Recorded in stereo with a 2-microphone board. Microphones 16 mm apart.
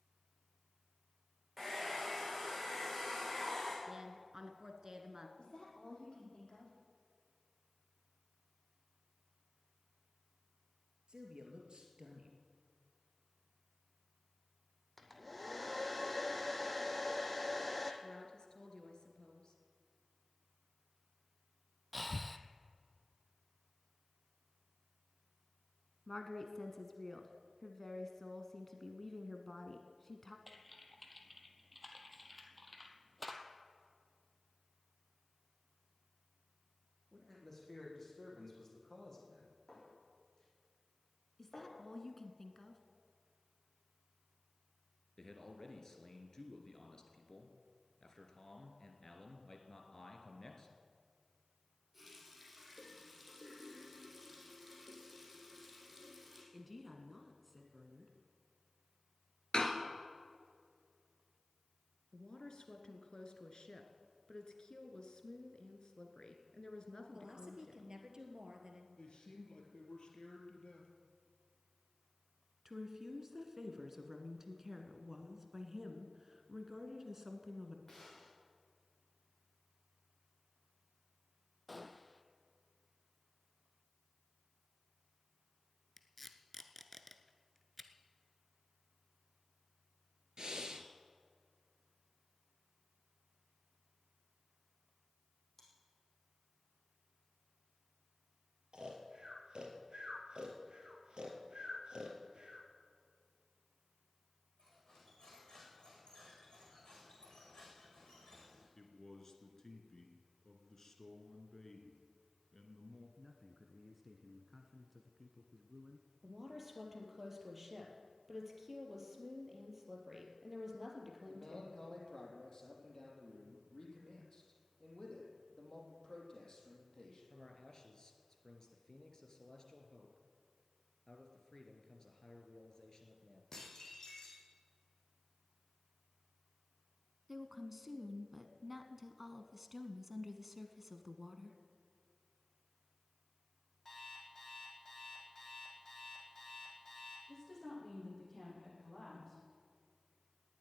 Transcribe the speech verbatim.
And on the fourth day of the month. Is that all you can think of? Sylvia looked stunning. Gerard has told you, I suppose. Marguerite's senses reeled. Her very soul seemed to be leaving her body. She talked. What atmospheric disturbance was the cause of that? Is that all you can think of? They had already slain two of the honest people. After Tom and Alan, might not I come next? Indeed I'm not, said Bernard. The water swept him close to a ship, but its keel was smooth and slippery, and there was nothing to cling to. Philosophy can never do more than it. They seemed like they were scared to death. To refuse the favors of Remington Kara was, by him, regarded as something of a... Was the teepee of the stolen baby in the morning. Nothing could reinstate him in the confidence of the people whose ruin. The water swept him close to a ship, but its keel was smooth and slippery, and there was nothing to cling to. The melancholy progress up and down the room recommenced, and with it, the muffled protests from the patient. From our ashes springs the phoenix of celestial hope. Out of the freedom comes a higher realization of man. They will come soon, but not until all of the stone is under the surface of the water. This does not mean that the camp had collapsed.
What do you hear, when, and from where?
1.6 s a hair dryer: 10° left (ahead or behind), 6.5 m
3.9 s a woman speaking: 35° right (ahead or behind), 1.7 m
5.4 s a woman speaking: 65° left (ahead or behind), 5.5 m
11.1 s a man speaking: 60° right (ahead or behind), 3 m
15.0 s a hair dryer: 10° left (ahead or behind), 1.6 m
18.0 s a woman speaking: 55° left (ahead or behind), 2.5 m
21.9 s breathing: 5° right (ahead or behind), 0.8 m
26.1 s a woman speaking: 20° left (ahead or behind), 1.1 m
30.5 s typing on a keyboard: 5° right (ahead or behind), 1.5 m
37.1 s a man speaking: 15° left (ahead or behind), 5.5 m
39.7 s a clink: 35° left (ahead or behind), 5 m
41.4 s a woman speaking: 20° left (ahead or behind), 1.5 m
45.2 s a man speaking: 35° left (ahead or behind), 2.5 m
51.9 s a running tap: 15° right (ahead or behind), 4 m
56.5 s a woman speaking: centre (ahead or behind), 1.8 m
59.5 s a door slam: 50° left (ahead or behind), 1.9 m
62.1 s a woman speaking: 50° left (ahead or behind), 2 m
67.1 s a woman speaking: 45° right (ahead or behind), 2.5 m
69.0 s a man speaking: 60° left (ahead or behind), 3 m
72.7 s a woman speaking: 25° right (ahead or behind), 1.9 m
77.9 s a gunshot: 30° left (ahead or behind), 7 m
81.7 s a gunshot: 5° left (ahead or behind), 1.0 m
86.0 s tape being pulled: 5° left (ahead or behind), 1.1 m
90.4 s breathing: 50° right (ahead or behind), 1.2 m
95.6 s chewing: 15° left (ahead or behind), 5 m
98.7 s snoring: 60° right (ahead or behind), 2.5 m
104.6 s cutlery clinking: 55° left (ahead or behind), 7.5 m
108.8 s a man speaking: 25° left (ahead or behind), 2 m
113.2 s a man speaking: 5° left (ahead or behind), 1.3 m
116.2 s a woman speaking: 15° right (ahead or behind), 3.5 m
121.3 s a man speaking: 35° left (ahead or behind), 4.5 m
127.3 s a man speaking: 45° left (ahead or behind), 2.5 m
133.5 s dishes clattering: 40° left (ahead or behind), 4.5 m
137.3 s a woman speaking: 15° right (ahead or behind), 1.2 m
143.8 s an alarm clock: 25° left (ahead or behind), 4.5 m
147.3 s a woman speaking: 20° left (ahead or behind), 7 m